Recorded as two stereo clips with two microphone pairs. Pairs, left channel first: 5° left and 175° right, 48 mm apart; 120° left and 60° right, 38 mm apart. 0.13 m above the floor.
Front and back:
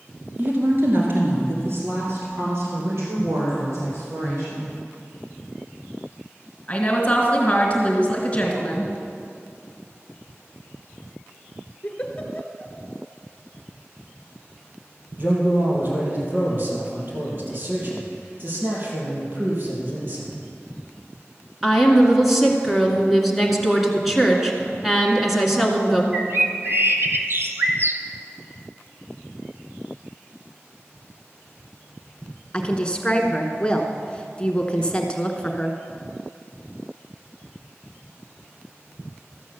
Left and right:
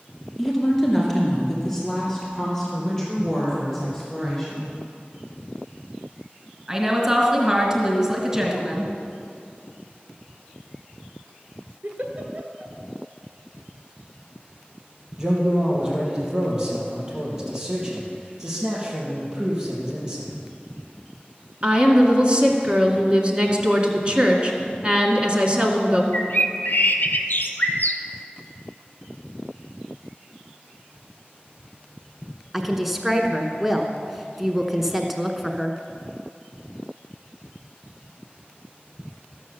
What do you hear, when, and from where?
0.4 s a woman speaking: 160° right, 1.8 m
6.7 s a woman speaking: straight ahead, 1.6 m
11.8 s a giggle: 55° right, 1.7 m
15.2 s a man speaking: 135° right, 4 m
21.6 s a woman speaking: 90° right, 1.9 m
26.1 s a bird: 150° left, 0.8 m
32.5 s a woman speaking: 20° left, 1.1 m